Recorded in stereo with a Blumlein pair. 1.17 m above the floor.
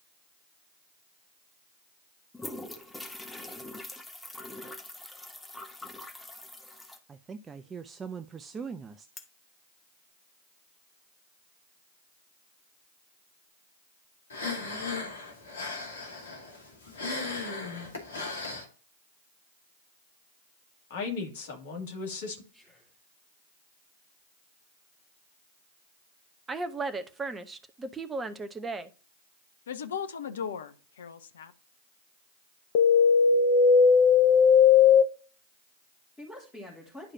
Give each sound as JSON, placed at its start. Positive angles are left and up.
{"t": 2.3, "sound": "a toilet flushing", "azimuth_deg": 5, "distance_m": 1.1}
{"t": 7.1, "sound": "a woman speaking", "azimuth_deg": -20, "distance_m": 0.5}
{"t": 9.2, "sound": "cutlery clinking", "azimuth_deg": 25, "distance_m": 1.0}
{"t": 14.3, "sound": "breathing", "azimuth_deg": 70, "distance_m": 2.5}
{"t": 20.9, "sound": "a woman speaking", "azimuth_deg": 55, "distance_m": 2.5}
{"t": 22.5, "sound": "whispering", "azimuth_deg": -5, "distance_m": 3.0}
{"t": 26.5, "sound": "a woman speaking", "azimuth_deg": -15, "distance_m": 0.9}
{"t": 29.7, "sound": "a woman speaking", "azimuth_deg": 65, "distance_m": 0.8}
{"t": 32.8, "sound": "an alarm", "azimuth_deg": 50, "distance_m": 0.8}
{"t": 36.2, "sound": "a woman speaking", "azimuth_deg": 10, "distance_m": 3.0}